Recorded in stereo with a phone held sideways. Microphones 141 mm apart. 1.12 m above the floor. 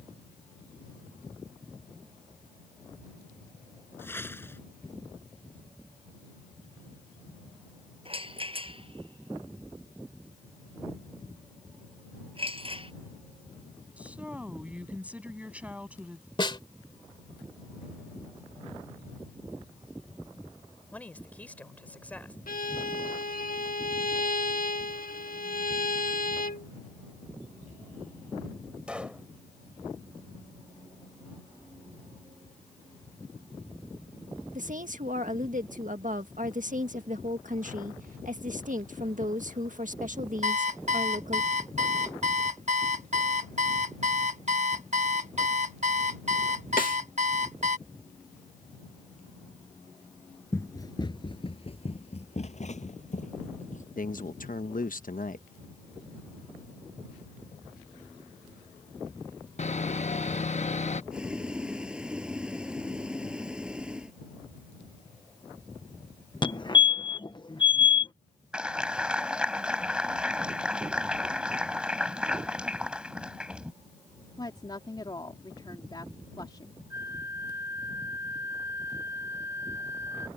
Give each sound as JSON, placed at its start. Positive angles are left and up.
{"t": 4.0, "sound": "a whoosh", "side_deg": 15}
{"t": 8.1, "sound": "a rattle", "side_deg": -40}
{"t": 14.0, "sound": "a woman speaking", "side_deg": -10}
{"t": 16.4, "sound": "a snare drum", "side_deg": 35}
{"t": 20.9, "sound": "a woman speaking", "side_deg": 10}
{"t": 22.5, "sound": "a violin", "side_deg": 85}
{"t": 28.9, "sound": "a pop", "side_deg": -10}
{"t": 34.5, "sound": "a woman speaking", "side_deg": -70}
{"t": 40.4, "sound": "an alarm clock", "side_deg": -55}
{"t": 46.8, "sound": "a snare drum", "side_deg": 80}
{"t": 50.5, "sound": "running footsteps", "side_deg": 20}
{"t": 54.0, "sound": "a man speaking", "side_deg": 75}
{"t": 59.6, "sound": "sawing", "side_deg": 55}
{"t": 61.1, "sound": "boiling", "side_deg": -5}
{"t": 66.4, "sound": "a fire alarm", "side_deg": 35}
{"t": 68.5, "sound": "a clap", "side_deg": -5}
{"t": 74.4, "sound": "a woman speaking", "side_deg": 35}
{"t": 76.9, "sound": "a flute", "side_deg": -20}